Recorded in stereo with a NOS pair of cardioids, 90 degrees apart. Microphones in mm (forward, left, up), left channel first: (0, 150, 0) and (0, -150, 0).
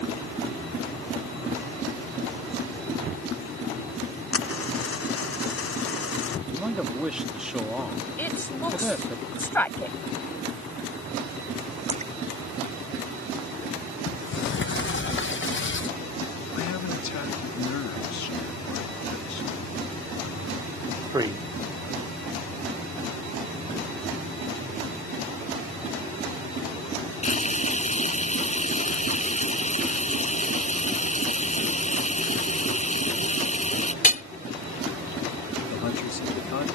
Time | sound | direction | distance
4.3 | a dropped coin | 50° left | ?
6.5 | a man speaking | straight ahead | ?
8.2 | a woman speaking | 5° left | ?
11.9 | a splash | 20° right | ?
14.1 | a sliding door | 40° left | ?
16.6 | a man speaking | 65° left | ?
21.0 | a man speaking | 15° right | ?
27.2 | frying | 25° left | ?
34.0 | hammering | 25° left | ?
35.7 | a man speaking | 60° left | ?